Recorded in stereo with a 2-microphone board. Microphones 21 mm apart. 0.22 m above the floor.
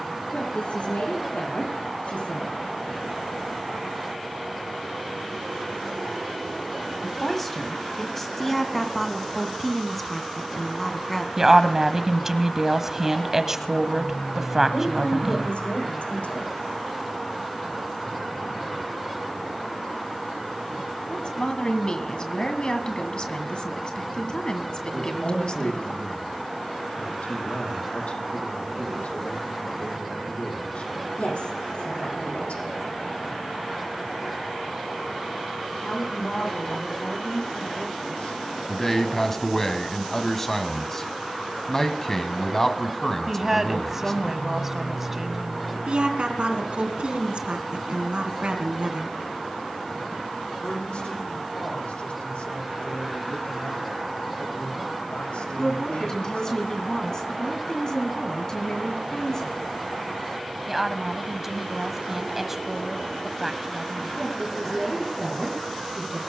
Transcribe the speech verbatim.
Breakfast is made, Dad, she said. Oyster. It's the I've got a bottle of cold tea in this breakfast and a lot of grub. The automatic in Jimmy Dale's hand edged forward the fraction of an inch. His word, isn't it? What's bothering me is where we are to go to spend this unexpected time that's been given to us through the farm. Yes, said Harriet. How we can borrow another garden. The day passed away in utter silence. Night came without recurrence. He had in some way lost our exchanging words. Yeah, I've got a bottle of cold tea in this pocket and a lot of grub in the other. Lord Wolverton tells me he wants the whole things in the world to marry Pansy. The automatic in Jimmy Dale's hand edged forward the fraction of an inch. Breakfast is ready, Dad, she said.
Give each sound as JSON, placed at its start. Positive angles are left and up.
{"t": 0.3, "sound": "a woman speaking", "side_deg": 65, "distance_m": 5.0}
{"t": 7.0, "sound": "a woman speaking", "side_deg": 10, "distance_m": 1.7}
{"t": 8.4, "sound": "a woman speaking", "side_deg": 5, "distance_m": 1.5}
{"t": 11.4, "sound": "a woman speaking", "side_deg": -20, "distance_m": 1.0}
{"t": 14.7, "sound": "a woman speaking", "side_deg": 75, "distance_m": 10.0}
{"t": 21.1, "sound": "a woman speaking", "side_deg": 40, "distance_m": 2.0}
{"t": 24.9, "sound": "a man speaking", "side_deg": 80, "distance_m": 7.0}
{"t": 31.2, "sound": "a woman speaking", "side_deg": 75, "distance_m": 8.0}
{"t": 35.7, "sound": "a woman speaking", "side_deg": 80, "distance_m": 8.5}
{"t": 38.7, "sound": "a man speaking", "side_deg": 15, "distance_m": 1.4}
{"t": 43.3, "sound": "a woman speaking", "side_deg": -15, "distance_m": 1.4}
{"t": 45.9, "sound": "a woman speaking", "side_deg": -55, "distance_m": 2.5}
{"t": 50.6, "sound": "a man speaking", "side_deg": 75, "distance_m": 9.5}
{"t": 55.6, "sound": "a woman speaking", "side_deg": 30, "distance_m": 2.5}
{"t": 60.7, "sound": "a woman speaking", "side_deg": -15, "distance_m": 1.0}
{"t": 64.2, "sound": "a woman speaking", "side_deg": -10, "distance_m": 3.5}